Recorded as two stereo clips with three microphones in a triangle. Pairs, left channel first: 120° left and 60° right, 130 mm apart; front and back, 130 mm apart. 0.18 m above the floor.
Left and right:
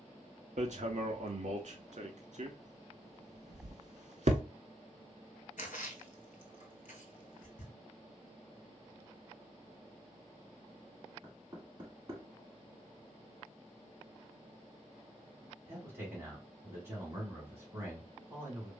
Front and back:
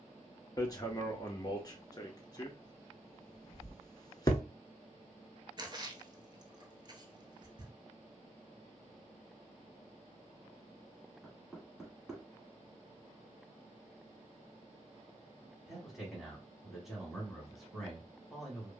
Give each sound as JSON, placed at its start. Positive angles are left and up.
{"t": 0.6, "sound": "hammering", "azimuth_deg": -55, "distance_m": 0.5}
{"t": 5.6, "sound": "a splash", "azimuth_deg": 125, "distance_m": 0.7}
{"t": 11.2, "sound": "knocking", "azimuth_deg": -100, "distance_m": 1.3}
{"t": 15.7, "sound": "a man speaking", "azimuth_deg": -95, "distance_m": 1.2}